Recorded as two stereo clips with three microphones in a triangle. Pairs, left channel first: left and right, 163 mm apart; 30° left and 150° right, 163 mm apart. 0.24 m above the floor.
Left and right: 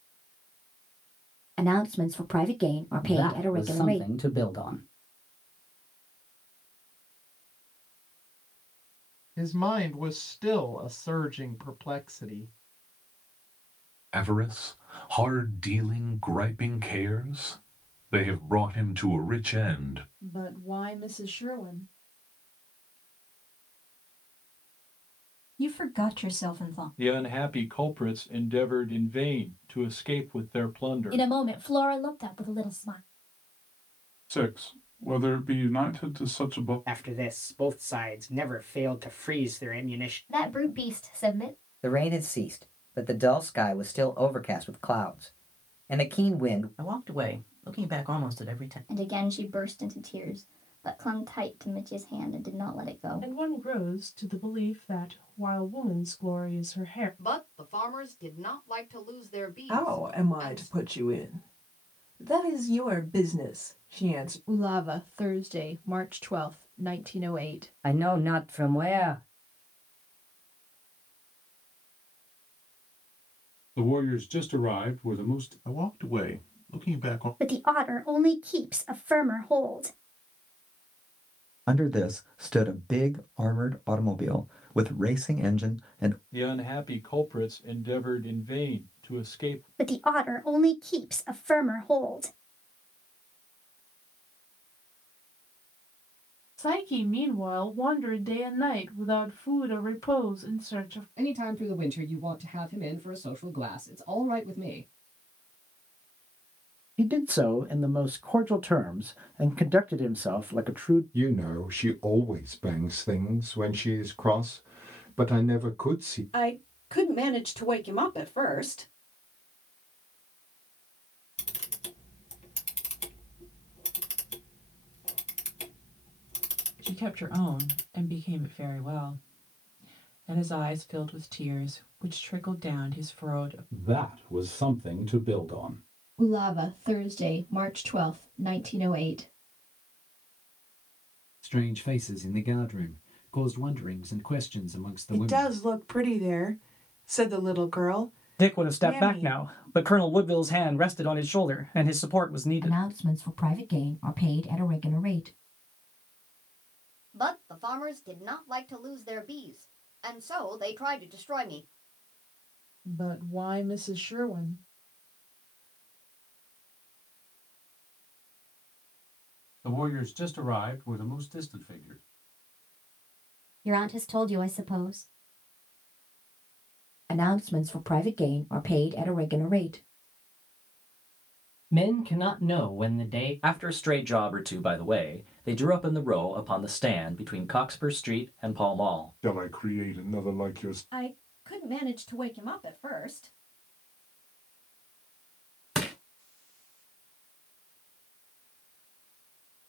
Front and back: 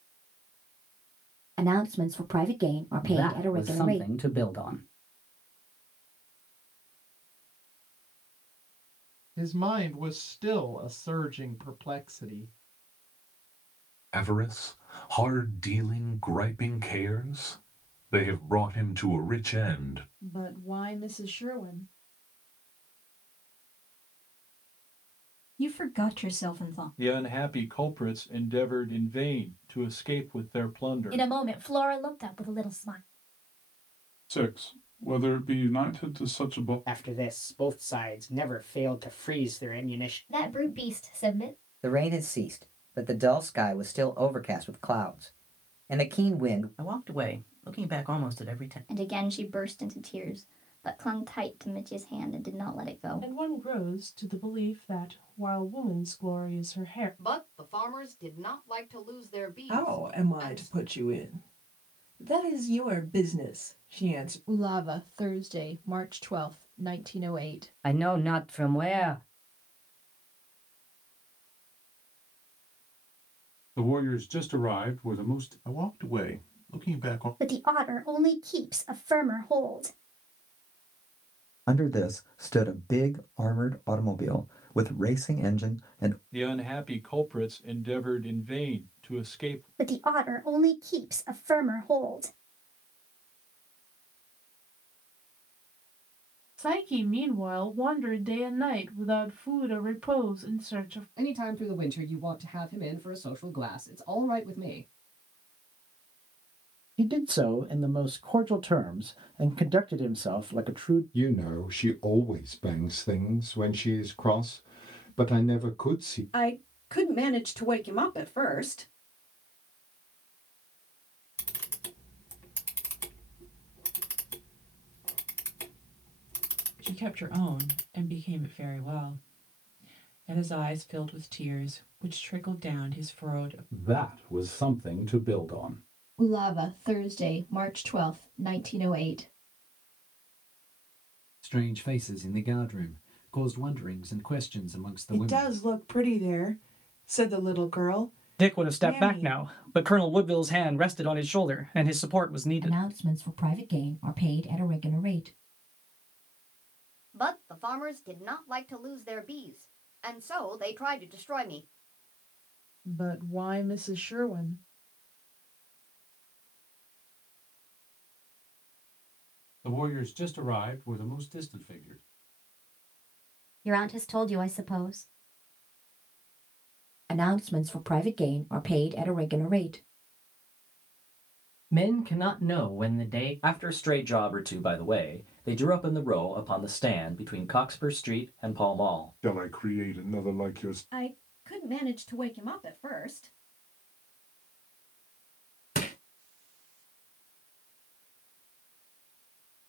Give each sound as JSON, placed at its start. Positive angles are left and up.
{"t": 1.6, "sound": "a woman speaking", "azimuth_deg": 175, "distance_m": 1.2}
{"t": 3.0, "sound": "a man speaking", "azimuth_deg": 90, "distance_m": 1.2}
{"t": 9.4, "sound": "a woman speaking", "azimuth_deg": 170, "distance_m": 2.0}
{"t": 14.1, "sound": "a man speaking", "azimuth_deg": -20, "distance_m": 1.2}
{"t": 20.2, "sound": "a woman speaking", "azimuth_deg": 60, "distance_m": 1.6}
{"t": 25.6, "sound": "a woman speaking", "azimuth_deg": 45, "distance_m": 2.0}
{"t": 27.0, "sound": "a man speaking", "azimuth_deg": 25, "distance_m": 1.3}
{"t": 31.1, "sound": "a woman speaking", "azimuth_deg": 110, "distance_m": 1.7}
{"t": 34.3, "sound": "a man speaking", "azimuth_deg": 20, "distance_m": 1.5}
{"t": 36.9, "sound": "a man speaking", "azimuth_deg": -20, "distance_m": 1.6}
{"t": 40.3, "sound": "a woman speaking", "azimuth_deg": 10, "distance_m": 2.0}
{"t": 41.8, "sound": "a man speaking", "azimuth_deg": 155, "distance_m": 1.1}
{"t": 46.8, "sound": "a man speaking", "azimuth_deg": -105, "distance_m": 1.2}
{"t": 48.9, "sound": "a woman speaking", "azimuth_deg": -65, "distance_m": 1.2}
{"t": 53.2, "sound": "a woman speaking", "azimuth_deg": 75, "distance_m": 2.0}
{"t": 57.2, "sound": "a woman speaking", "azimuth_deg": 70, "distance_m": 1.8}
{"t": 59.7, "sound": "a woman speaking", "azimuth_deg": -165, "distance_m": 1.4}
{"t": 64.5, "sound": "a woman speaking", "azimuth_deg": -155, "distance_m": 1.0}
{"t": 67.8, "sound": "a man speaking", "azimuth_deg": -50, "distance_m": 1.0}
{"t": 73.8, "sound": "a man speaking", "azimuth_deg": 90, "distance_m": 1.8}
{"t": 75.7, "sound": "a man speaking", "azimuth_deg": 75, "distance_m": 2.0}
{"t": 77.4, "sound": "a woman speaking", "azimuth_deg": -160, "distance_m": 1.0}
{"t": 81.7, "sound": "a man speaking", "azimuth_deg": -10, "distance_m": 1.0}
{"t": 86.3, "sound": "a man speaking", "azimuth_deg": 120, "distance_m": 1.2}
{"t": 89.8, "sound": "a woman speaking", "azimuth_deg": 175, "distance_m": 1.0}
{"t": 96.6, "sound": "a woman speaking", "azimuth_deg": 140, "distance_m": 1.4}
{"t": 101.2, "sound": "a man speaking", "azimuth_deg": -100, "distance_m": 1.7}
{"t": 107.0, "sound": "a man speaking", "azimuth_deg": -160, "distance_m": 1.0}
{"t": 111.1, "sound": "a man speaking", "azimuth_deg": -20, "distance_m": 1.3}
{"t": 116.3, "sound": "a woman speaking", "azimuth_deg": 60, "distance_m": 1.9}
{"t": 121.4, "sound": "a camera shutter", "azimuth_deg": 100, "distance_m": 2.0}
{"t": 126.8, "sound": "a woman speaking", "azimuth_deg": -150, "distance_m": 1.9}
{"t": 133.7, "sound": "a man speaking", "azimuth_deg": -90, "distance_m": 1.4}
{"t": 136.2, "sound": "a woman speaking", "azimuth_deg": -105, "distance_m": 1.7}
{"t": 141.4, "sound": "a man speaking", "azimuth_deg": 75, "distance_m": 2.0}
{"t": 145.1, "sound": "a woman speaking", "azimuth_deg": 0, "distance_m": 1.7}
{"t": 148.4, "sound": "a man speaking", "azimuth_deg": 130, "distance_m": 0.9}
{"t": 152.6, "sound": "a woman speaking", "azimuth_deg": 170, "distance_m": 2.0}
{"t": 157.1, "sound": "a woman speaking", "azimuth_deg": -85, "distance_m": 1.3}
{"t": 162.8, "sound": "a woman speaking", "azimuth_deg": -80, "distance_m": 1.3}
{"t": 169.6, "sound": "a man speaking", "azimuth_deg": 25, "distance_m": 2.0}
{"t": 173.7, "sound": "a woman speaking", "azimuth_deg": -50, "distance_m": 1.3}
{"t": 177.1, "sound": "a woman speaking", "azimuth_deg": 120, "distance_m": 1.1}
{"t": 181.7, "sound": "a man speaking", "azimuth_deg": 90, "distance_m": 1.3}
{"t": 183.4, "sound": "a man speaking", "azimuth_deg": 0, "distance_m": 1.2}
{"t": 189.2, "sound": "a man speaking", "azimuth_deg": 75, "distance_m": 1.7}
{"t": 190.9, "sound": "a woman speaking", "azimuth_deg": 55, "distance_m": 2.0}
{"t": 195.8, "sound": "crushing", "azimuth_deg": 0, "distance_m": 1.4}